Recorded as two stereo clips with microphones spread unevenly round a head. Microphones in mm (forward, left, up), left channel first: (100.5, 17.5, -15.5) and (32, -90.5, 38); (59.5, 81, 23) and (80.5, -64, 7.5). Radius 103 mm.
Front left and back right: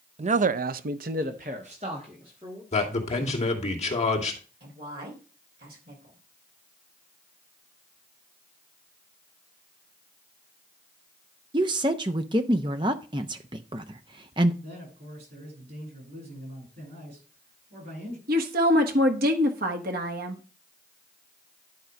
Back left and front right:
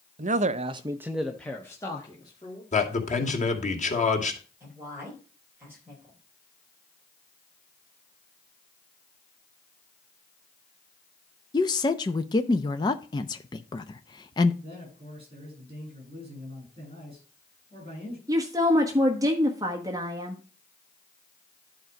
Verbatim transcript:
Another asked me to knit a pair of stockings for. That the pensioner be charged. And why? Asked Nickel. You said you would give me your luck, answered Big Brother. And then, of course, there is the danger of losing them on thin ice or by injury. You're so much more dignified than I am.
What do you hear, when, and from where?
0.2 s a man speaking: 75° right, 0.7 m; by 2.6 s 165° left, 1.8 m
2.7 s a man speaking: 65° left, 2 m
4.6 s a woman speaking: 160° right, 3.5 m
11.5 s a woman speaking: 165° left, 0.5 m
14.6 s a man speaking: 145° right, 8.5 m
18.3 s a woman speaking: 145° right, 1.3 m